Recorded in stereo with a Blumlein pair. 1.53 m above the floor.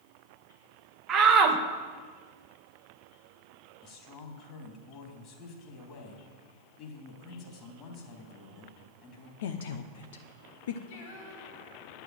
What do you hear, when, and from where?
1.1 s a shout: 25° right, 1.1 m
3.8 s a man speaking: 35° left, 2.5 m
9.4 s a woman speaking: 60° left, 0.6 m
10.9 s singing: 50° left, 2.5 m